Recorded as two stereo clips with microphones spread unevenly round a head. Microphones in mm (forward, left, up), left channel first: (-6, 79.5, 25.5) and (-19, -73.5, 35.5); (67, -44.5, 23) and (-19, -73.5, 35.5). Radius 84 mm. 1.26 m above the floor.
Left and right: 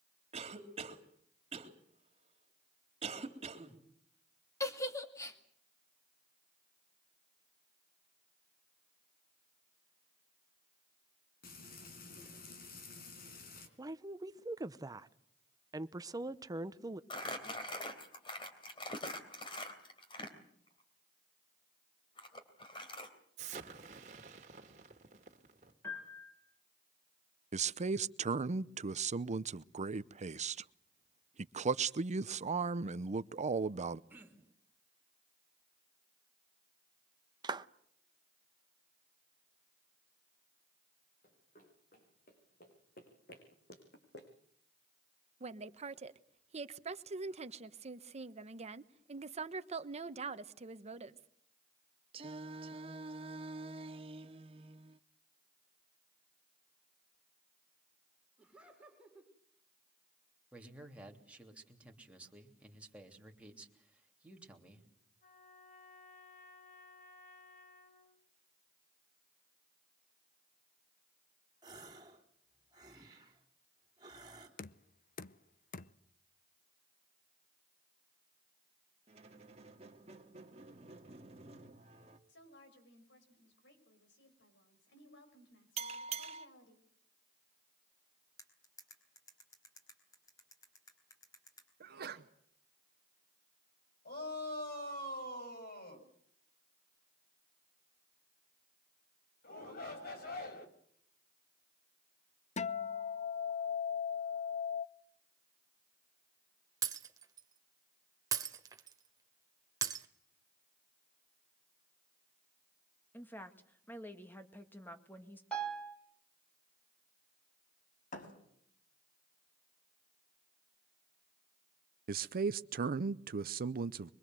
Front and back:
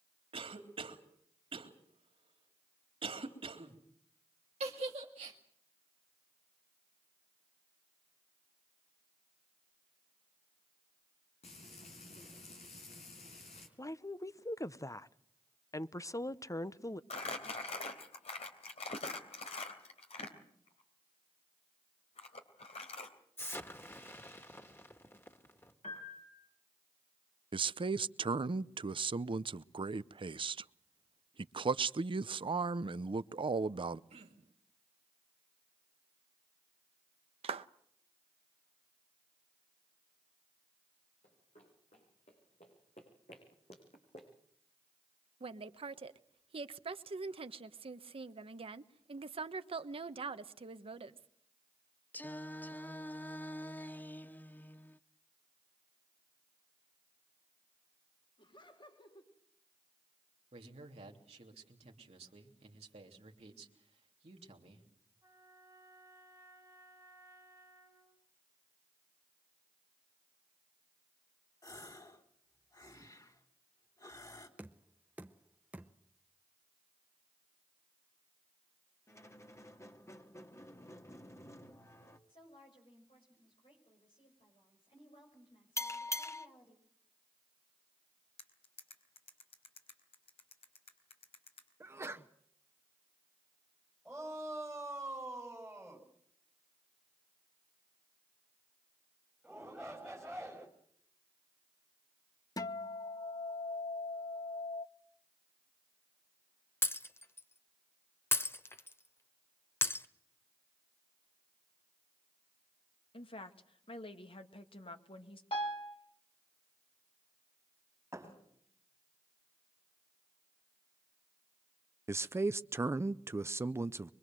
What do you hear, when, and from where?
0.3 s a cough: 145° right, 3.5 m
4.6 s a giggle: 155° left, 2.5 m
11.4 s frying: 50° left, 4 m
13.8 s a woman speaking: 25° right, 1.0 m
17.1 s crumpling: 25° left, 3 m
23.4 s an explosion: 45° right, 2.0 m
25.8 s a piano: 10° left, 7 m
27.5 s a man speaking: 135° right, 0.8 m
34.1 s throat clearing: 170° right, 2.5 m
37.4 s a clap: 155° right, 0.8 m
41.2 s running footsteps: 40° left, 8 m; by 44.3 s 60° left, 5 m
45.4 s a woman speaking: 145° right, 1.2 m
52.1 s singing: 55° right, 0.6 m
58.4 s laughter: 10° right, 4.5 m
60.5 s a man speaking: 175° right, 3 m
65.2 s a trumpet: 125° left, 5.5 m
71.6 s a gasp: 30° right, 3 m
74.6 s knocking: 120° left, 0.7 m
79.1 s a squeak: 40° right, 1.6 m
82.3 s a woman speaking: 75° left, 6.5 m
85.8 s a bell: 40° right, 1.3 m
88.4 s cutlery clinking: 15° left, 4 m
91.8 s a sneeze: 100° right, 1.2 m
94.0 s a shout: 110° left, 8 m
99.4 s a shout: 110° left, 6.5 m
102.6 s a guitar: 55° left, 0.7 m
106.8 s breaking glass: 40° right, 1.1 m
113.1 s a woman speaking: 10° left, 2 m
115.5 s a piano: straight ahead, 4.5 m
118.1 s a thud: 125° left, 4.5 m
122.1 s a man speaking: 100° right, 0.7 m